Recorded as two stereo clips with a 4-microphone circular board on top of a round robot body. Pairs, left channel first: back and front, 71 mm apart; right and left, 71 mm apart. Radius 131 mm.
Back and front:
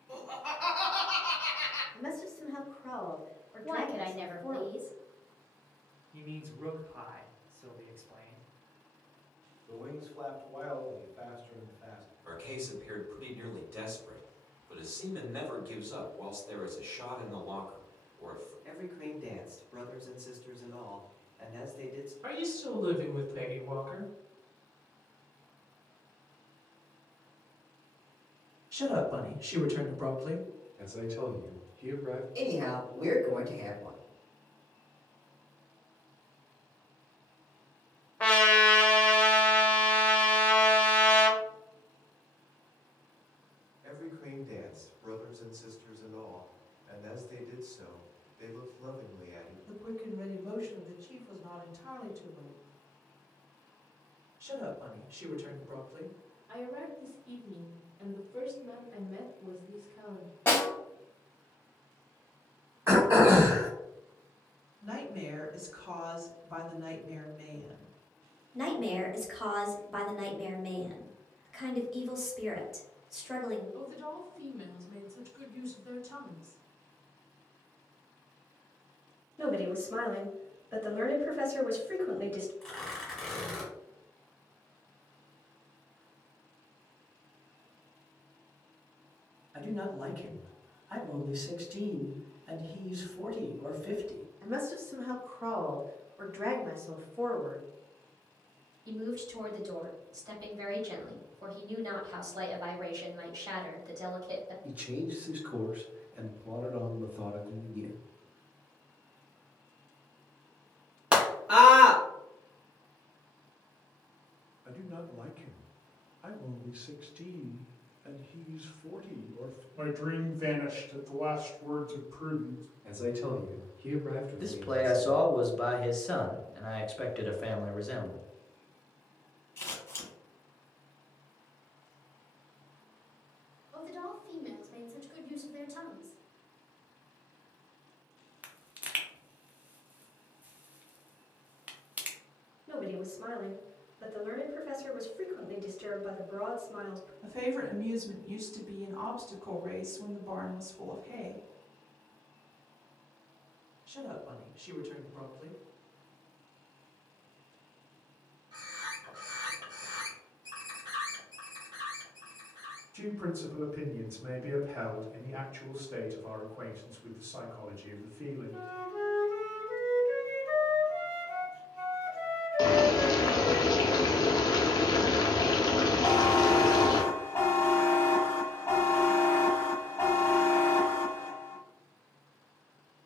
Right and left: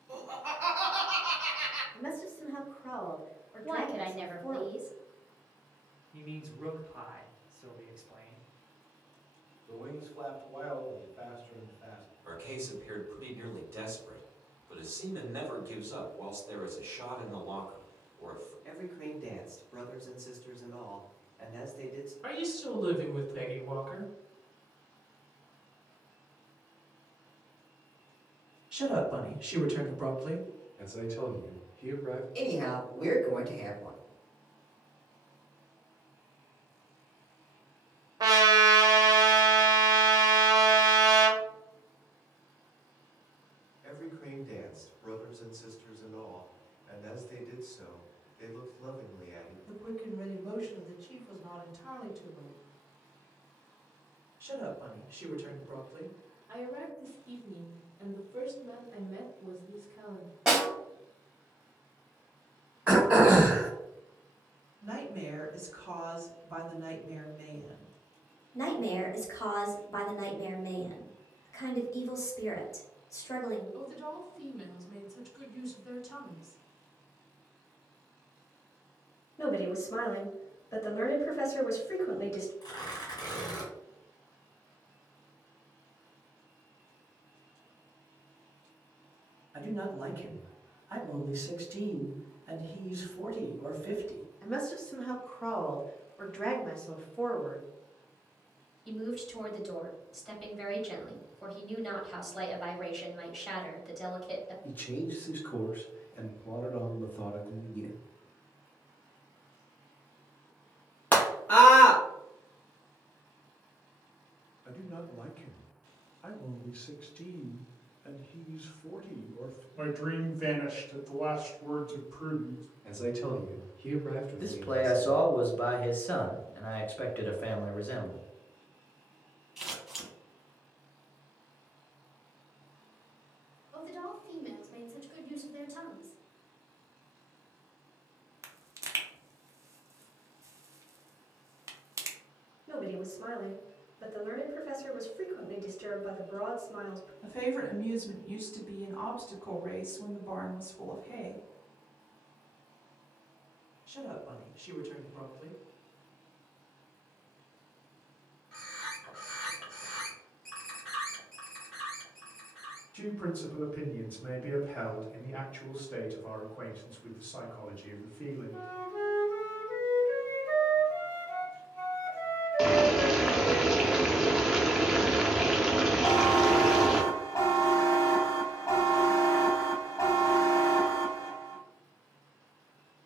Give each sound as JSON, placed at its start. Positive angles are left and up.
{"t": 0.1, "sound": "laughter", "azimuth_deg": 55, "distance_m": 1.1}
{"t": 1.9, "sound": "a woman speaking", "azimuth_deg": -110, "distance_m": 1.2}
{"t": 3.6, "sound": "a woman speaking", "azimuth_deg": 40, "distance_m": 0.9}
{"t": 6.1, "sound": "a man speaking", "azimuth_deg": 25, "distance_m": 0.8}
{"t": 9.7, "sound": "a man speaking", "azimuth_deg": 55, "distance_m": 1.6}
{"t": 12.2, "sound": "a man speaking", "azimuth_deg": 50, "distance_m": 1.5}
{"t": 18.6, "sound": "a man speaking", "azimuth_deg": -40, "distance_m": 1.4}
{"t": 22.2, "sound": "a woman speaking", "azimuth_deg": -5, "distance_m": 1.9}
{"t": 28.7, "sound": "a woman speaking", "azimuth_deg": 15, "distance_m": 1.8}
{"t": 30.8, "sound": "a man speaking", "azimuth_deg": -55, "distance_m": 1.4}
{"t": 32.4, "sound": "a man speaking", "azimuth_deg": -10, "distance_m": 1.7}
{"t": 38.2, "sound": "a trumpet", "azimuth_deg": 105, "distance_m": 0.6}
{"t": 43.8, "sound": "a man speaking", "azimuth_deg": -5, "distance_m": 1.5}
{"t": 49.7, "sound": "a woman speaking", "azimuth_deg": 0, "distance_m": 2.0}
{"t": 54.4, "sound": "a woman speaking", "azimuth_deg": 45, "distance_m": 1.4}
{"t": 56.5, "sound": "a woman speaking", "azimuth_deg": 60, "distance_m": 1.0}
{"t": 60.5, "sound": "a snare drum", "azimuth_deg": 165, "distance_m": 1.5}
{"t": 62.9, "sound": "throat clearing", "azimuth_deg": 25, "distance_m": 1.8}
{"t": 64.8, "sound": "a woman speaking", "azimuth_deg": 60, "distance_m": 1.9}
{"t": 68.5, "sound": "a woman speaking", "azimuth_deg": -85, "distance_m": 1.2}
{"t": 73.7, "sound": "a woman speaking", "azimuth_deg": 5, "distance_m": 1.6}
{"t": 79.4, "sound": "a woman speaking", "azimuth_deg": -50, "distance_m": 1.1}
{"t": 82.6, "sound": "tearing paper", "azimuth_deg": -95, "distance_m": 1.1}
{"t": 89.5, "sound": "a man speaking", "azimuth_deg": 55, "distance_m": 1.9}
{"t": 94.4, "sound": "a woman speaking", "azimuth_deg": -20, "distance_m": 1.0}
{"t": 98.8, "sound": "a woman speaking", "azimuth_deg": 5, "distance_m": 1.7}
{"t": 104.6, "sound": "a man speaking", "azimuth_deg": -50, "distance_m": 0.9}
{"t": 111.1, "sound": "a scream", "azimuth_deg": -55, "distance_m": 0.8}
{"t": 114.7, "sound": "a man speaking", "azimuth_deg": -45, "distance_m": 0.8}
{"t": 119.8, "sound": "a man speaking", "azimuth_deg": 10, "distance_m": 1.7}
{"t": 122.8, "sound": "a man speaking", "azimuth_deg": -20, "distance_m": 1.3}
{"t": 124.4, "sound": "a man speaking", "azimuth_deg": -110, "distance_m": 0.8}
{"t": 129.6, "sound": "scissors", "azimuth_deg": 175, "distance_m": 1.5}
{"t": 133.7, "sound": "a woman speaking", "azimuth_deg": 45, "distance_m": 1.6}
{"t": 138.4, "sound": "a pop", "azimuth_deg": 60, "distance_m": 0.6}
{"t": 142.7, "sound": "a woman speaking", "azimuth_deg": 65, "distance_m": 1.7}
{"t": 147.2, "sound": "a woman speaking", "azimuth_deg": -30, "distance_m": 1.3}
{"t": 153.9, "sound": "a woman speaking", "azimuth_deg": 50, "distance_m": 1.6}
{"t": 158.5, "sound": "a bird", "azimuth_deg": -5, "distance_m": 1.0}
{"t": 162.9, "sound": "a man speaking", "azimuth_deg": -30, "distance_m": 1.4}
{"t": 168.5, "sound": "a flute", "azimuth_deg": -75, "distance_m": 1.3}
{"t": 172.6, "sound": "boiling", "azimuth_deg": 175, "distance_m": 0.5}
{"t": 176.0, "sound": "a buzzer", "azimuth_deg": -125, "distance_m": 0.8}